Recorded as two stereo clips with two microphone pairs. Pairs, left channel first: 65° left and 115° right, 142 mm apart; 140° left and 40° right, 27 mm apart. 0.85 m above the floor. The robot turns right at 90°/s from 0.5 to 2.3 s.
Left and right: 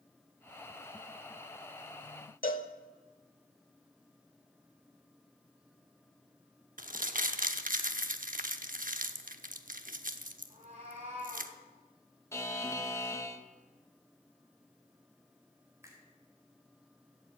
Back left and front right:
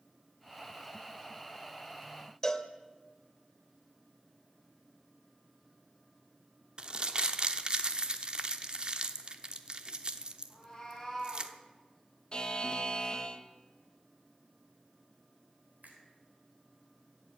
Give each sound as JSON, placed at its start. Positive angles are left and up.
{"t": 2.4, "sound": "a cowbell", "azimuth_deg": 70, "distance_m": 1.1}
{"t": 6.8, "sound": "crumpling", "azimuth_deg": -95, "distance_m": 0.8}
{"t": 10.5, "sound": "a cat meowing", "azimuth_deg": -155, "distance_m": 7.0}
{"t": 12.3, "sound": "a buzzer", "azimuth_deg": 120, "distance_m": 1.1}
{"t": 15.8, "sound": "a finger snap", "azimuth_deg": -45, "distance_m": 4.0}